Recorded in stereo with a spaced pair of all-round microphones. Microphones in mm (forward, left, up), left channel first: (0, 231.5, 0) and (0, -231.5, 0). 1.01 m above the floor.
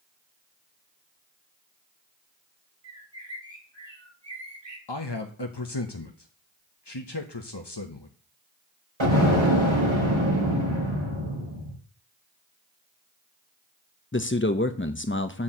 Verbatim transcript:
I have a presentiment. She checked herself suddenly. The pseudo-workman smiled frankly.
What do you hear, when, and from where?
2.8 s a bird: 65° right (ahead or behind), 3 m
4.9 s a man speaking: 60° left (ahead or behind), 1.1 m
9.0 s an explosion: 85° right, 5 m
14.1 s a man speaking: 25° left (ahead or behind), 0.8 m